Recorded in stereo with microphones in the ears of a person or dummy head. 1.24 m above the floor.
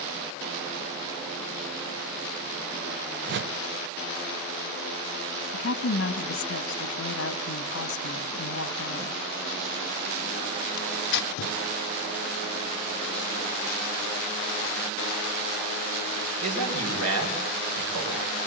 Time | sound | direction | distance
3.2 | a whoosh | 55° right (ahead or behind) | 0.5 m
5.5 | a woman speaking | 65° left (ahead or behind) | 2 m
10.8 | tearing paper | 70° left (ahead or behind) | 0.9 m
16.4 | a man speaking | 85° right | 5 m